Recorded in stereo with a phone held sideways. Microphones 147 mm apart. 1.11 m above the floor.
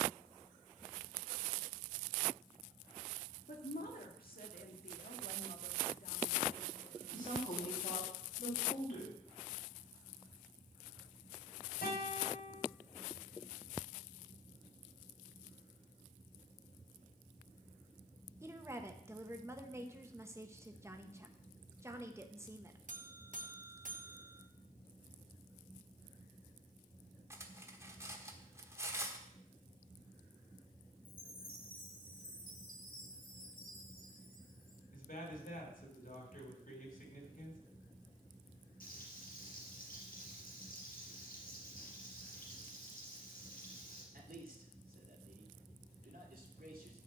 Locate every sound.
3.5 s a woman speaking: 85° left, 2 m; by 7.8 s 30° left (ahead or behind), 1.9 m
7.1 s a woman speaking: 60° left (ahead or behind), 6.5 m
11.8 s a guitar: 85° left, 5 m
18.4 s a woman speaking: 20° right (ahead or behind), 1.2 m
22.9 s a buzzer: 60° right (ahead or behind), 1.2 m
27.3 s cutlery clinking: 20° right (ahead or behind), 1.4 m
31.1 s a chime: 70° left (ahead or behind), 2.5 m
34.9 s a man speaking: 75° left (ahead or behind), 3.5 m
38.8 s frying: 75° left (ahead or behind), 5.5 m
44.1 s a man speaking: 80° right, 3 m